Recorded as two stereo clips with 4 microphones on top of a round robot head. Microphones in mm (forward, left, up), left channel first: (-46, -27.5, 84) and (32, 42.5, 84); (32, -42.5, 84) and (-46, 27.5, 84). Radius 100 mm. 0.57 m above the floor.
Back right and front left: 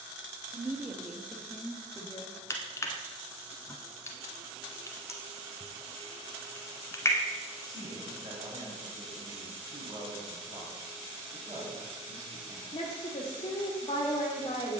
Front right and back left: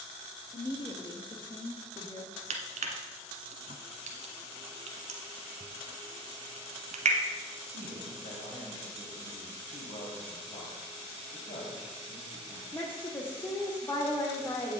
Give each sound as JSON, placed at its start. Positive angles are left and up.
{"t": 0.5, "sound": "a woman speaking", "azimuth_deg": -10, "distance_m": 1.5}
{"t": 2.5, "sound": "crushing", "azimuth_deg": 160, "distance_m": 1.0}
{"t": 7.7, "sound": "a man speaking", "azimuth_deg": -20, "distance_m": 4.0}
{"t": 12.7, "sound": "a woman speaking", "azimuth_deg": -105, "distance_m": 1.5}